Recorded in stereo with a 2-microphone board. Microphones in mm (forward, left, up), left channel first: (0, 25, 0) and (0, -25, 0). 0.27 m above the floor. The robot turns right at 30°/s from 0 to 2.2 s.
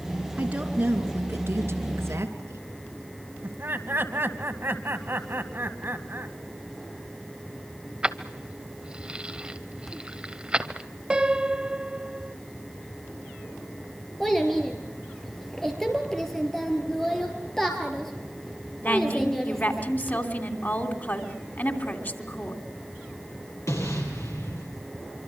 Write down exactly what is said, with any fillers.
I don't know what they do to me exactly. Hola, miren. Estamos presentando a los pájaros. Landing, he wrapped himself in an old cloak and approached the court.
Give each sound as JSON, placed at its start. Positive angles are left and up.
{"t": 0.4, "sound": "a woman speaking", "azimuth_deg": -155, "distance_m": 3.0}
{"t": 3.4, "sound": "laughter", "side_deg": -50, "distance_m": 2.0}
{"t": 8.0, "sound": "keys jangling", "side_deg": -20, "distance_m": 0.8}
{"t": 11.1, "sound": "a piano", "side_deg": -20, "distance_m": 0.5}
{"t": 14.2, "sound": "a child speaking", "side_deg": 5, "distance_m": 3.5}
{"t": 18.8, "sound": "a woman speaking", "side_deg": 40, "distance_m": 3.0}
{"t": 23.7, "sound": "an explosion", "side_deg": 80, "distance_m": 5.0}